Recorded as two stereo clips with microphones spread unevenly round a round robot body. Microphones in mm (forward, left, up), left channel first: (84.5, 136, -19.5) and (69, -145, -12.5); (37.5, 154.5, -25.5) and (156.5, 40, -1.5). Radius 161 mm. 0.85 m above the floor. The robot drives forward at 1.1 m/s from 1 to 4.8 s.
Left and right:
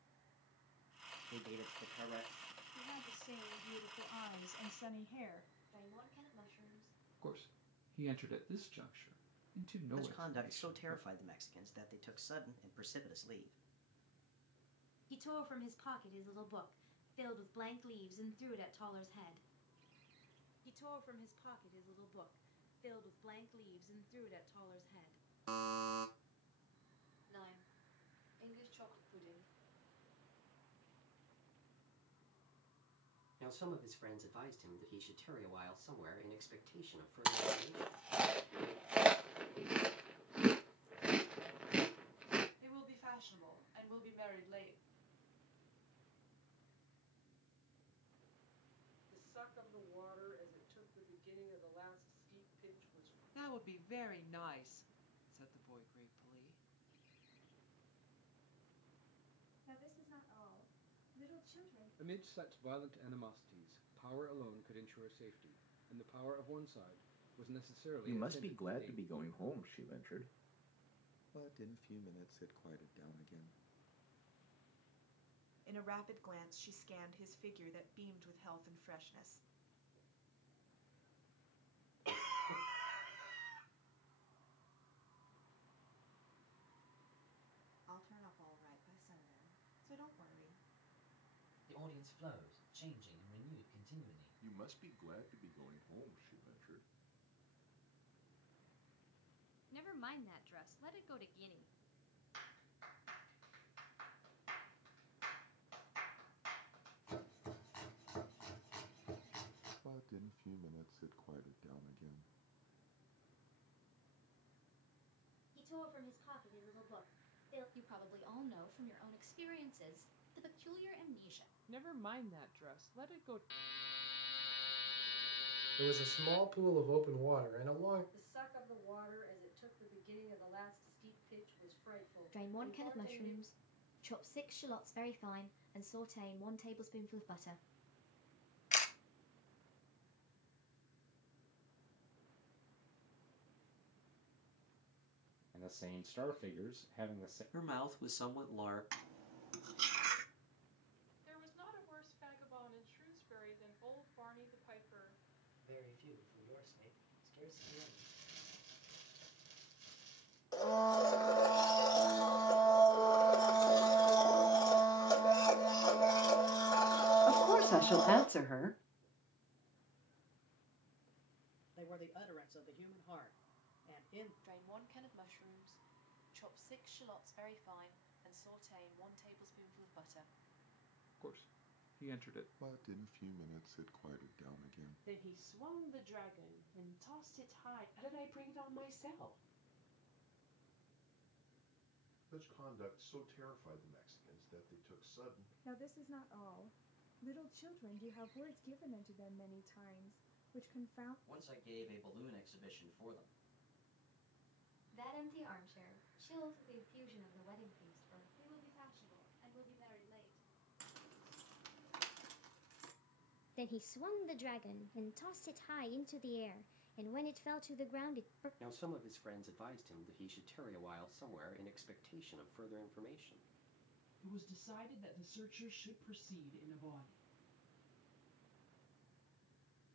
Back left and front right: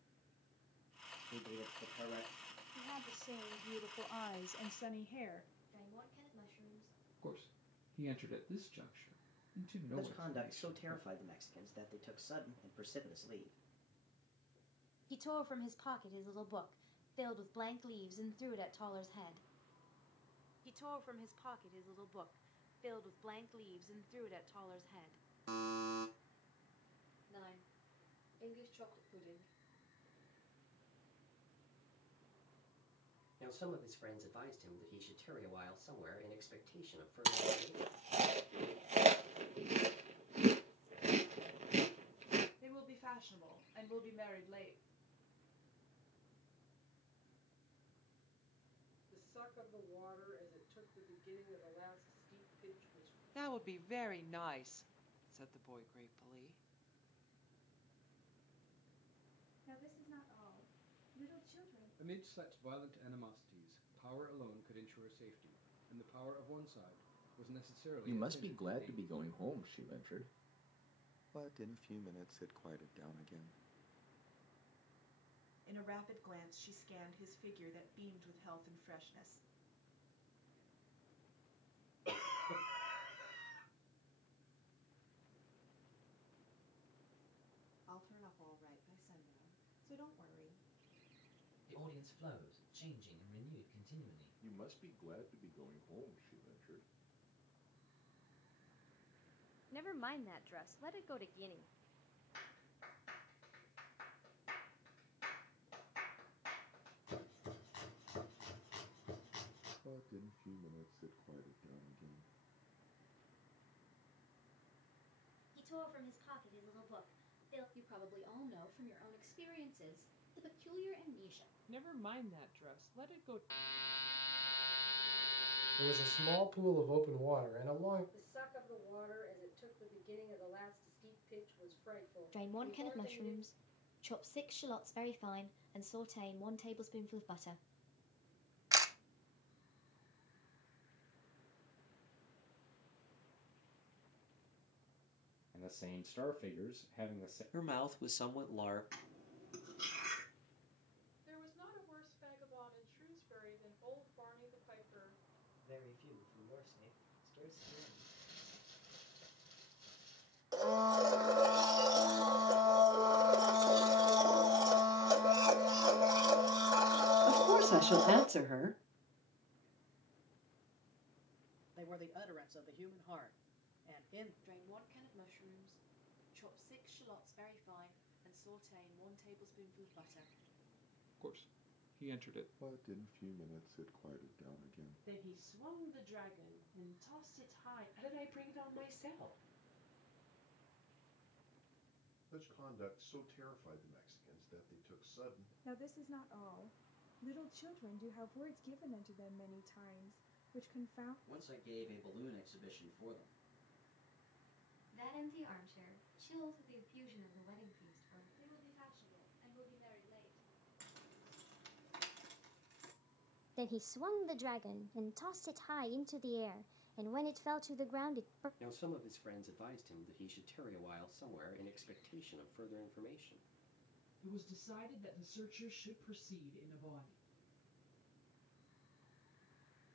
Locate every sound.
1.3 s a man speaking: 90° right, 0.6 m; by 2.5 s 165° right, 1.4 m
2.8 s a woman speaking: 20° left, 2 m; by 5.5 s 115° left, 0.8 m
5.7 s a woman speaking: 170° right, 4 m
7.2 s a man speaking: 90° right, 1.1 m
10.0 s a man speaking: 120° right, 1.4 m
15.1 s a woman speaking: 85° left, 1.2 m
20.6 s a woman speaking: 45° left, 1.1 m
25.5 s a buzzer: 55° right, 1.4 m
27.3 s a woman speaking: 130° right, 3 m
33.4 s a man speaking: 150° right, 3.5 m
37.2 s chewing: 5° right, 0.6 m
42.6 s a woman speaking: 135° right, 3 m
49.1 s a woman speaking: 135° right, 3.5 m
53.4 s a woman speaking: 50° left, 0.8 m
59.7 s a woman speaking: 145° right, 4.5 m
62.0 s a man speaking: 45° right, 0.7 m
68.0 s a man speaking: 10° left, 1.1 m
71.3 s a man speaking: 50° left, 0.7 m
75.7 s a woman speaking: 65° right, 1.6 m
82.0 s a cough: 95° right, 2.5 m
87.9 s a woman speaking: 150° right, 1.9 m
91.7 s a man speaking: 175° right, 5 m
94.4 s a man speaking: 140° right, 1.0 m
99.7 s a woman speaking: 65° left, 0.8 m
102.3 s a clap: 150° right, 4.5 m
107.1 s chopping: 170° left, 3.5 m
109.8 s a man speaking: 95° right, 0.6 m
115.5 s a woman speaking: 165° left, 3 m
117.8 s a woman speaking: 110° right, 1.9 m
121.7 s a woman speaking: 40° right, 0.6 m
123.5 s a buzzer: 85° left, 0.8 m
125.8 s a man speaking: 60° right, 2.5 m
128.1 s a woman speaking: 145° right, 4 m
132.3 s a woman speaking: 130° left, 0.7 m
138.7 s a camera shutter: 30° left, 0.9 m
145.5 s a man speaking: 170° right, 0.6 m
147.5 s a man speaking: 130° left, 0.7 m
148.9 s cutlery clinking: 105° right, 0.8 m
151.3 s a woman speaking: 105° right, 3 m
155.6 s a man speaking: 95° right, 3 m
157.6 s crumpling: 110° right, 3 m
160.5 s a blender: 20° left, 1.1 m
167.3 s a woman speaking: 5° left, 1.4 m
171.8 s a man speaking: 20° left, 1.2 m
174.4 s a woman speaking: 105° right, 1.5 m
181.2 s a man speaking: 5° left, 1.0 m
182.6 s a man speaking: 130° right, 0.7 m
185.1 s a woman speaking: 75° right, 1.7 m
188.0 s a woman speaking: 165° left, 3.5 m
192.3 s a man speaking: 150° right, 3.5 m
195.7 s a woman speaking: 155° left, 0.7 m
201.3 s a man speaking: straight behind, 4.5 m
204.9 s a woman speaking: 175° left, 4 m
208.4 s a woman speaking: 175° right, 2 m
210.8 s keys jangling: 50° right, 1.0 m
213.6 s a woman speaking: 30° left, 0.6 m
218.6 s a man speaking: straight behind, 1.0 m
224.2 s a woman speaking: 175° left, 4 m